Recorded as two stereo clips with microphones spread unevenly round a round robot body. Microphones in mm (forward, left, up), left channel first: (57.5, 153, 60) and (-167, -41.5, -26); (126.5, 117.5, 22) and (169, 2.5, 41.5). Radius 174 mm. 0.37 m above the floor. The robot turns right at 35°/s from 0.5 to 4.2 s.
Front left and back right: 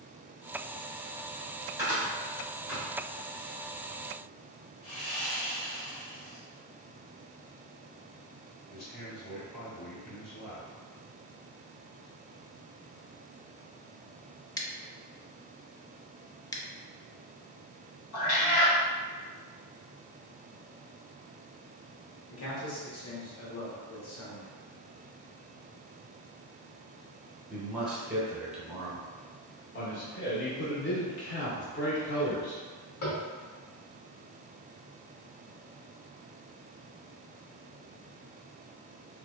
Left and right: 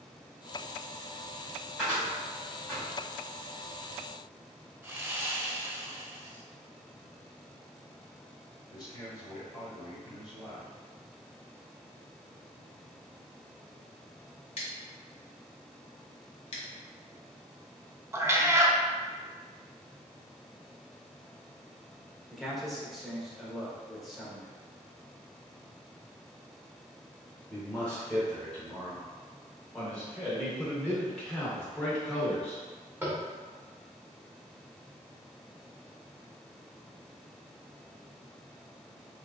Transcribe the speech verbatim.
The Countess exchanged a look with Sonia. We must get there tomorrow. On his head, he put a knitted cap with bright colors.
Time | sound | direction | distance
1.8 | a cupboard door | 175° right | 1.6 m
4.8 | sawing | 5° left | 1.1 m
8.7 | a man speaking | 105° left | 1.6 m
14.6 | scissors | 130° left | 0.5 m
18.1 | a cat meowing | straight ahead | 0.6 m
22.3 | a man speaking | 40° left | 1.0 m
27.5 | a man speaking | 165° left | 0.9 m
29.7 | a man speaking | 70° left | 0.9 m
33.0 | tapping | 10° left | 1.3 m